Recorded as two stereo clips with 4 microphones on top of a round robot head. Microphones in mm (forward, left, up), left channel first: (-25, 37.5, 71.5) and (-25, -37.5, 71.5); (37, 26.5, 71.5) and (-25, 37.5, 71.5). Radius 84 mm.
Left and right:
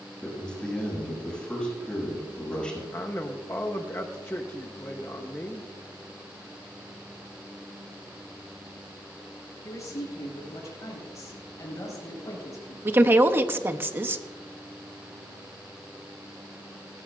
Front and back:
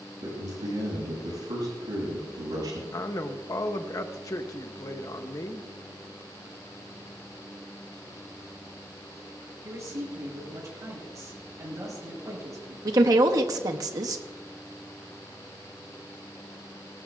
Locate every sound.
0.2 s a man speaking: 170° left, 6.5 m
2.9 s a man speaking: 25° left, 0.8 m
9.6 s a man speaking: 135° left, 5.5 m
12.8 s a woman speaking: 150° right, 0.9 m